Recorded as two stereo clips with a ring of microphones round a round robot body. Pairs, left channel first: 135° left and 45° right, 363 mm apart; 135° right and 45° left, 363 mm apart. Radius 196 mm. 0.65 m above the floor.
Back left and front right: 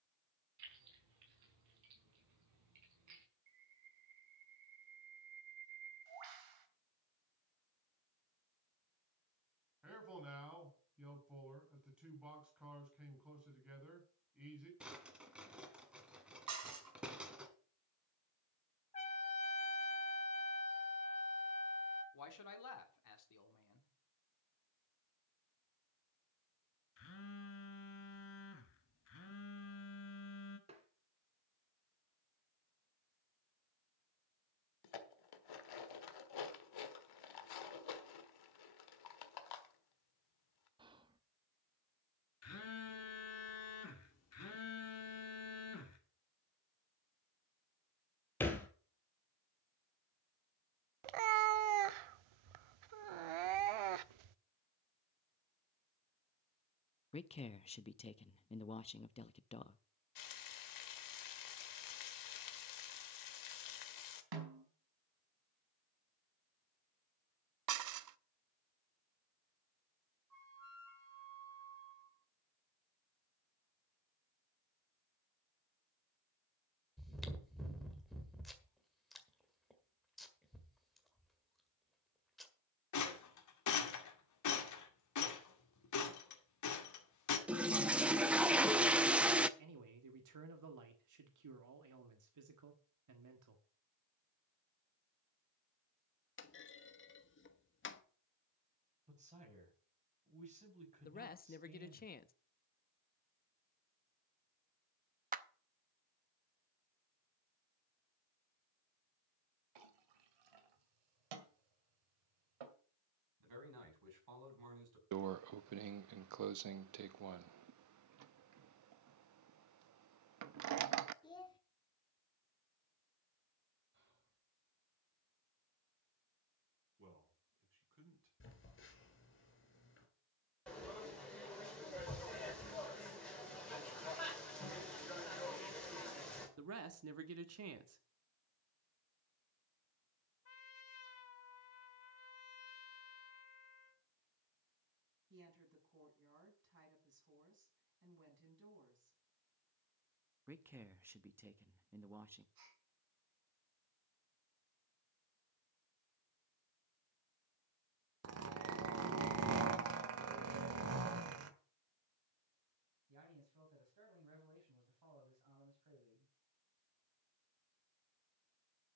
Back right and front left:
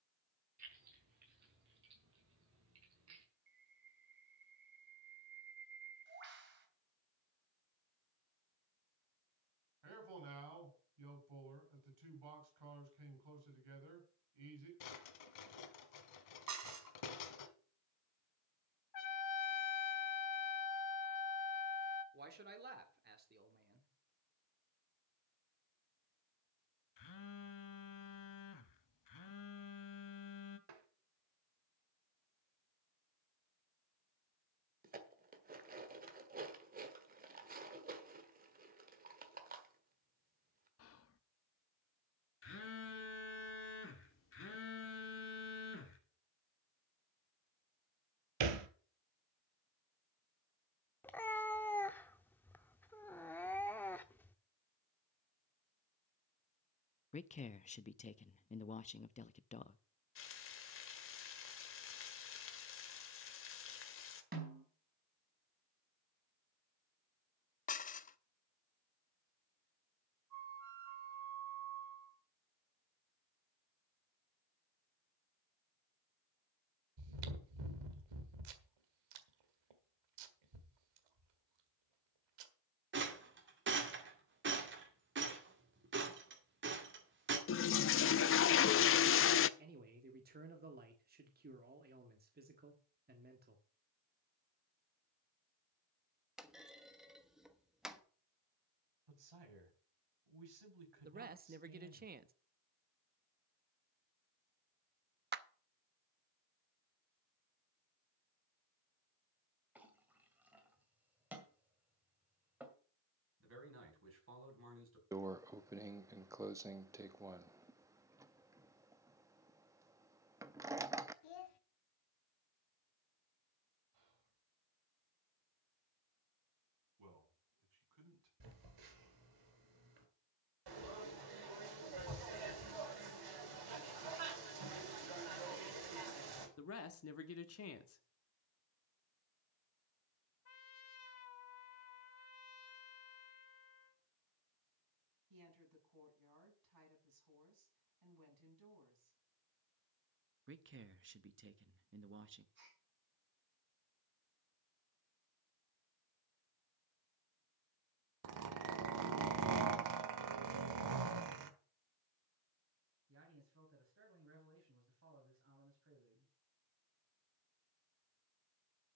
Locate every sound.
0.6 s keys jangling: 25° right, 5.5 m; by 3.2 s 5° right, 5.5 m
3.5 s a bird: 15° right, 2.5 m
9.8 s a man speaking: 40° left, 5 m
14.8 s a drawer: 135° right, 1.6 m
16.5 s dishes clattering: straight ahead, 4 m
18.9 s a trumpet: 155° right, 1.5 m
22.1 s a man speaking: 105° left, 2.5 m
27.0 s a phone buzzing: 170° right, 1.0 m
30.7 s tapping: 30° left, 1.6 m
34.8 s dishes clattering: 110° left, 1.4 m
40.8 s whispering: 115° right, 0.7 m
42.4 s a phone buzzing: 175° left, 2.5 m
48.4 s a thud: 50° left, 1.3 m
51.0 s a cat meowing: 50° right, 0.5 m
57.1 s a man speaking: 175° right, 0.5 m
60.1 s frying: 170° left, 1.4 m
64.3 s a snare drum: 20° right, 4.5 m
67.7 s dishes clattering: 70° right, 0.7 m
70.3 s a flute: straight ahead, 7 m
77.0 s chewing: 45° left, 1.7 m
82.9 s a rattle: 100° left, 2.5 m
87.5 s a toilet flushing: 130° right, 0.6 m
89.6 s a man speaking: 15° right, 1.5 m
96.4 s a clunk: 130° left, 1.3 m
99.1 s a man speaking: 25° left, 4.5 m
101.0 s a man speaking: 90° left, 0.8 m
105.3 s a clap: 5° left, 0.8 m
109.8 s a clink: 40° right, 1.9 m
113.4 s a man speaking: 10° right, 5 m
115.1 s a microwave: 35° right, 0.6 m
121.2 s a child speaking: 150° right, 1.0 m
123.9 s whispering: 15° left, 4.5 m
127.0 s a man speaking: 10° left, 7 m
128.4 s a phone buzzing: 75° left, 3.5 m
130.7 s frying: 50° left, 3.5 m
136.6 s a man speaking: 90° right, 1.1 m
140.4 s a trumpet: straight behind, 1.8 m
145.3 s a woman speaking: 15° left, 7 m
150.5 s a man speaking: 35° left, 0.9 m
152.6 s a gasp: 15° right, 5.5 m
158.2 s a zipper: 5° left, 1.1 m
163.1 s a man speaking: 10° right, 4 m